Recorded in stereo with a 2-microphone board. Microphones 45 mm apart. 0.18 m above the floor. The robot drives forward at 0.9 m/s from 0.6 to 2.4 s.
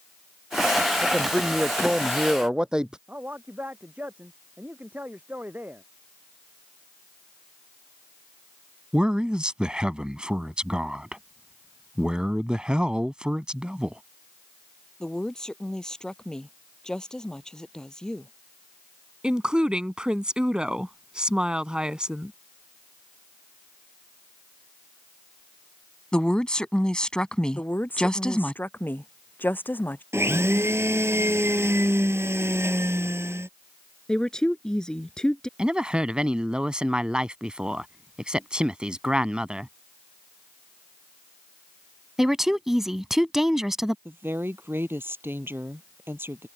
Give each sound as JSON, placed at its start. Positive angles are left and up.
{"t": 1.0, "sound": "a man speaking", "side_deg": -15}
{"t": 3.1, "sound": "a man speaking", "side_deg": -40}
{"t": 8.9, "sound": "a man speaking", "side_deg": -20}
{"t": 15.0, "sound": "a woman speaking", "side_deg": 15}
{"t": 19.2, "sound": "a woman speaking", "side_deg": -20}
{"t": 26.1, "sound": "a woman speaking", "side_deg": 20}
{"t": 27.6, "sound": "a woman speaking", "side_deg": 45}
{"t": 30.1, "sound": "a blender", "side_deg": -70}
{"t": 34.1, "sound": "a woman speaking", "side_deg": 15}
{"t": 35.6, "sound": "a woman speaking", "side_deg": -20}
{"t": 42.2, "sound": "a woman speaking", "side_deg": -10}
{"t": 44.0, "sound": "a woman speaking", "side_deg": -55}